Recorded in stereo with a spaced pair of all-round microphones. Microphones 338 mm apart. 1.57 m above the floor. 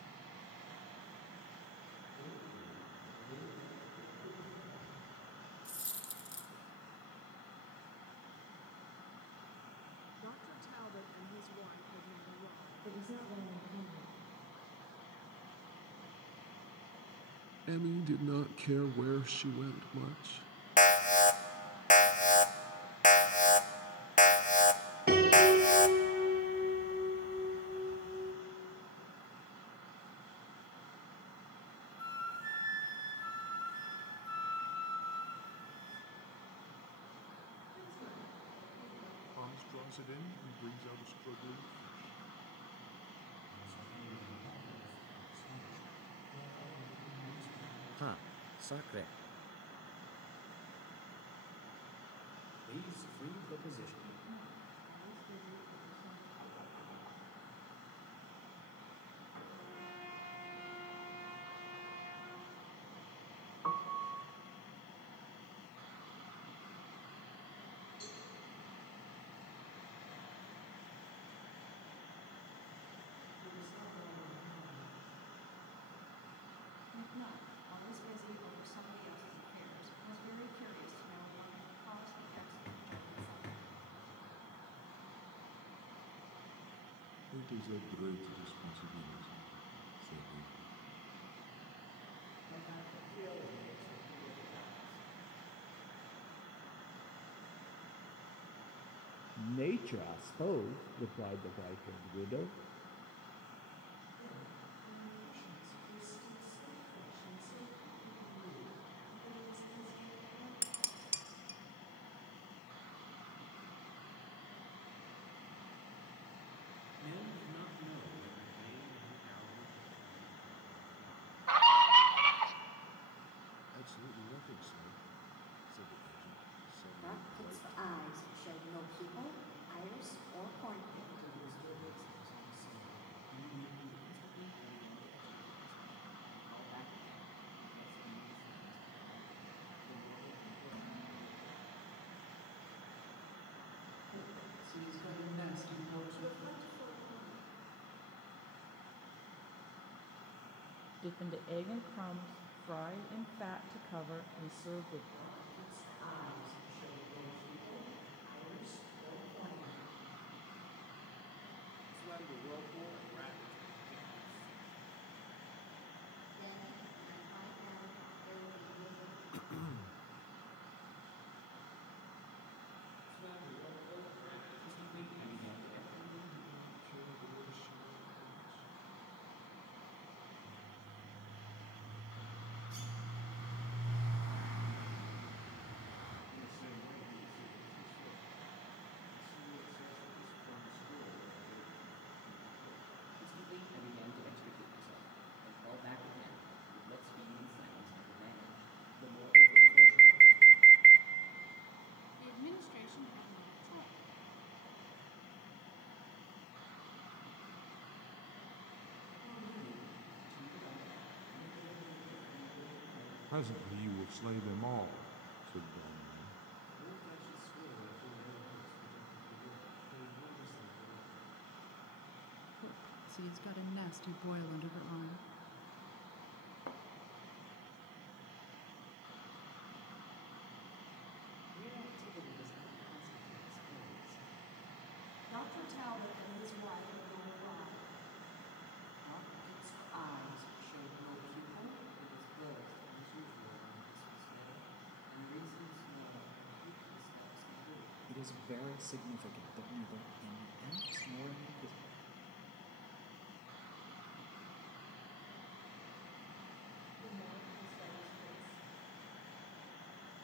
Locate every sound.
2.1 s a man speaking: 55° left (ahead or behind), 8.5 m
4.0 s a crack: 80° right, 6 m
5.7 s a dropped coin: 35° left (ahead or behind), 1.1 m
10.2 s a woman speaking: 40° left (ahead or behind), 1.3 m
12.8 s a woman speaking: 30° right (ahead or behind), 2 m
17.7 s a woman speaking: 50° right (ahead or behind), 0.5 m
20.8 s an alarm: 25° left (ahead or behind), 0.7 m
25.1 s a piano: 30° right (ahead or behind), 2.5 m
32.0 s a flute: 80° left, 3 m
37.8 s a woman speaking: 30° left (ahead or behind), 6.5 m
39.4 s a man speaking: 50° left (ahead or behind), 1.1 m
43.5 s a man speaking: 30° left (ahead or behind), 8.5 m
48.0 s a man speaking: 40° right (ahead or behind), 0.5 m
52.7 s a man speaking: 10° left (ahead or behind), 2.5 m
54.0 s a woman speaking: 60° right (ahead or behind), 2.5 m
56.4 s knocking: 85° right, 9 m
59.5 s a trumpet: 25° left (ahead or behind), 3.5 m
63.6 s a piano: 55° right (ahead or behind), 1.5 m
68.0 s a cowbell: 70° left (ahead or behind), 9 m
73.4 s a woman speaking: 40° left (ahead or behind), 9.5 m
76.9 s a woman speaking: 70° right (ahead or behind), 3 m
82.4 s knocking: 30° left (ahead or behind), 2.5 m
87.3 s a man speaking: 60° right (ahead or behind), 1.6 m
92.5 s a man speaking: 30° left (ahead or behind), 5 m
99.4 s a man speaking: 25° left (ahead or behind), 0.7 m
104.2 s a woman speaking: 55° left (ahead or behind), 8 m
110.6 s dishes clattering: 5° right (ahead or behind), 0.8 m
117.0 s a man speaking: 40° right (ahead or behind), 3 m
121.5 s a scream: 65° right (ahead or behind), 1.0 m
123.7 s a man speaking: 40° left (ahead or behind), 1.2 m
127.0 s a woman speaking: 10° left (ahead or behind), 4 m
130.9 s a man speaking: 65° left (ahead or behind), 6.5 m
134.1 s a man speaking: 75° left (ahead or behind), 2.5 m
140.7 s dishes clattering: 65° right (ahead or behind), 6 m
144.1 s a woman speaking: 90° right, 5 m
146.1 s a woman speaking: 50° right (ahead or behind), 4.5 m
151.0 s a woman speaking: centre (ahead or behind), 1.1 m
155.1 s a woman speaking: 40° right (ahead or behind), 7.5 m
161.9 s a man speaking: 5° left (ahead or behind), 3.5 m
166.4 s a woman speaking: 45° left (ahead or behind), 5 m
169.3 s throat clearing: 60° left (ahead or behind), 0.5 m
173.1 s a man speaking: 35° left (ahead or behind), 8.5 m
174.6 s a man speaking: 65° left (ahead or behind), 6.5 m
175.9 s a woman speaking: 70° right (ahead or behind), 2 m
180.4 s a bird: 70° right (ahead or behind), 3.5 m
186.3 s a man speaking: 60° left (ahead or behind), 2.5 m
193.2 s a man speaking: 30° right (ahead or behind), 4 m
199.3 s an alarm: 80° right, 0.6 m
202.2 s a woman speaking: 65° left (ahead or behind), 1.0 m
209.1 s a woman speaking: 60° left (ahead or behind), 7.5 m
213.3 s a man speaking: 60° right (ahead or behind), 0.7 m
216.8 s a man speaking: 45° left (ahead or behind), 4 m
222.6 s a woman speaking: 55° left (ahead or behind), 0.9 m
226.7 s a thud: 40° left (ahead or behind), 1.2 m
231.5 s a man speaking: 10° right (ahead or behind), 5 m
235.3 s a woman speaking: 85° left, 3.5 m
239.0 s a woman speaking: 85° right, 3 m
242.0 s a man speaking: 75° left (ahead or behind), 3 m
248.1 s a man speaking: 25° right (ahead or behind), 1.7 m
250.7 s a ringtone: 45° left (ahead or behind), 1.2 m
257.0 s a woman speaking: 20° left (ahead or behind), 6 m